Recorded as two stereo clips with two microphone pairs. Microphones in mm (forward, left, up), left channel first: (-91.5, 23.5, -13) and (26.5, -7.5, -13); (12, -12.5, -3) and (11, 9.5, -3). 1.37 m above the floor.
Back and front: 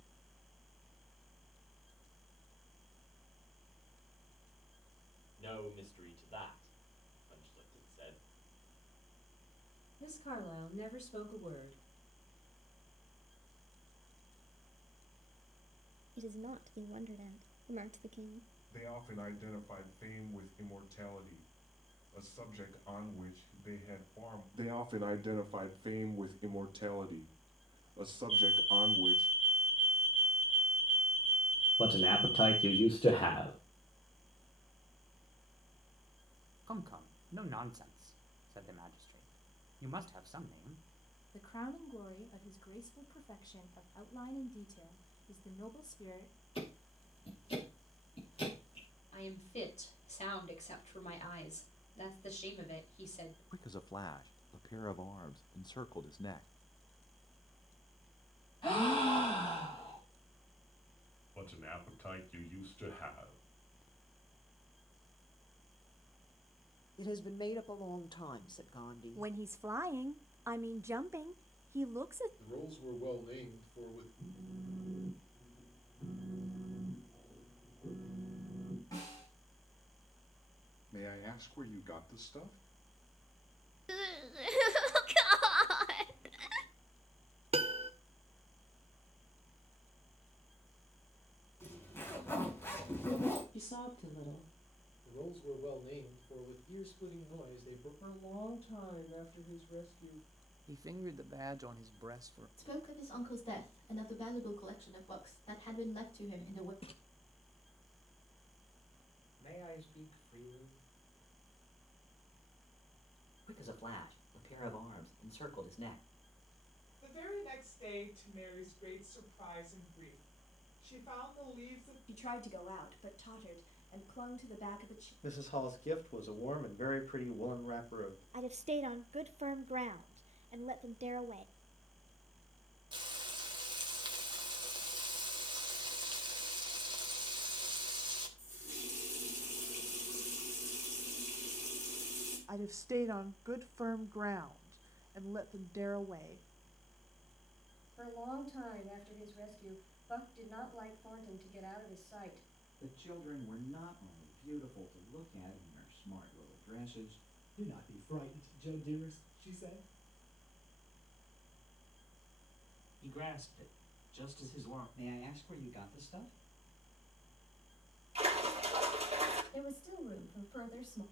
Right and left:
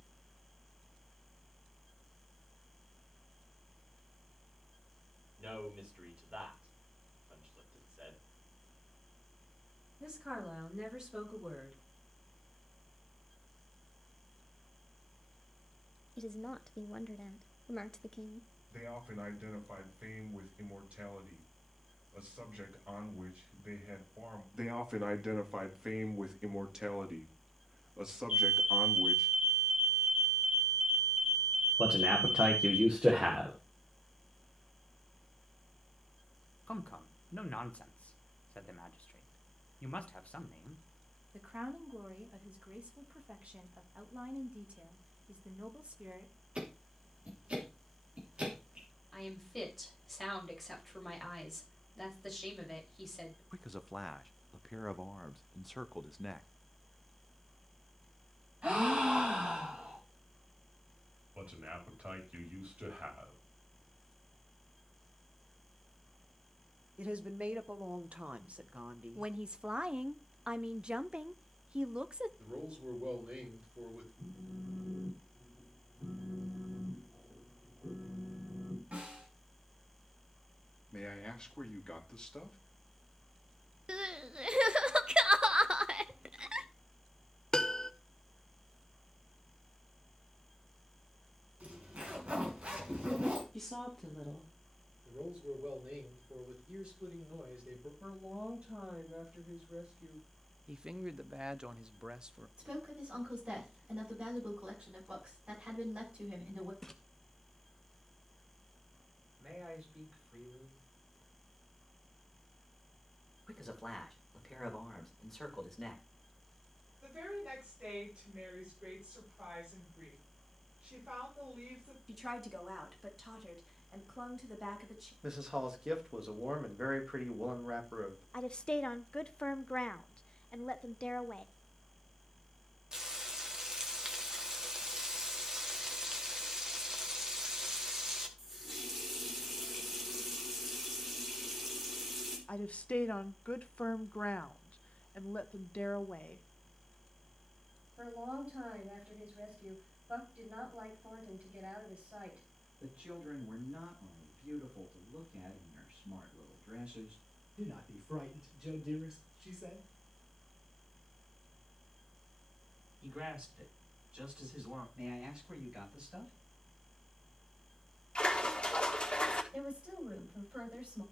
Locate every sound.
5.4 s a man speaking: 130° left, 4.5 m
10.0 s a woman speaking: 150° left, 4 m
16.2 s a woman speaking: 20° right, 0.7 m
18.7 s a man speaking: 110° left, 5.5 m
24.5 s a man speaking: 35° left, 1.8 m
28.3 s a fire alarm: 85° left, 2.5 m
31.8 s a man speaking: 125° left, 1.6 m
36.7 s a man speaking: 75° right, 1.1 m
41.3 s a woman speaking: 110° left, 1.7 m
46.5 s ticking: 125° left, 3 m
49.1 s a woman speaking: 175° right, 3 m
53.5 s a man speaking: 170° right, 0.5 m
58.6 s a gasp: 120° left, 5 m
61.4 s a man speaking: 90° left, 3.5 m
67.0 s a woman speaking: 115° left, 0.9 m
69.2 s a woman speaking: 55° left, 0.6 m
72.4 s a man speaking: 125° left, 4.5 m
74.2 s a phone buzzing: 95° left, 3.5 m
78.9 s a snare drum: 110° left, 6.5 m
80.9 s a man speaking: 140° right, 2 m
83.9 s crying: 75° left, 0.6 m
87.5 s a piano: 30° right, 0.6 m
91.6 s a zipper: 100° left, 4.5 m
93.5 s a woman speaking: 170° right, 1.6 m
95.0 s a man speaking: 130° left, 6 m
98.0 s a woman speaking: 130° left, 9 m
100.7 s a man speaking: 45° left, 0.7 m
102.6 s a woman speaking: 130° left, 9 m
106.8 s a splash: 160° right, 1.0 m
109.4 s a man speaking: 140° left, 5 m
113.5 s a man speaking: 165° right, 2.5 m
117.0 s a woman speaking: 125° left, 7.5 m
122.1 s a woman speaking: straight behind, 2.5 m
125.2 s a man speaking: 160° left, 1.9 m
128.3 s a woman speaking: 35° right, 0.8 m
132.9 s frying: 35° left, 1.5 m
138.4 s a running tap: 170° left, 3 m
142.5 s a woman speaking: 80° right, 0.7 m
148.0 s a woman speaking: 85° left, 3 m
152.8 s a man speaking: 130° left, 8 m
157.6 s a man speaking: 150° left, 3.5 m
163.0 s a man speaking: 135° left, 9 m
164.9 s a man speaking: 140° left, 8.5 m
168.2 s a splash: 45° right, 1.6 m
169.5 s a woman speaking: 115° left, 8 m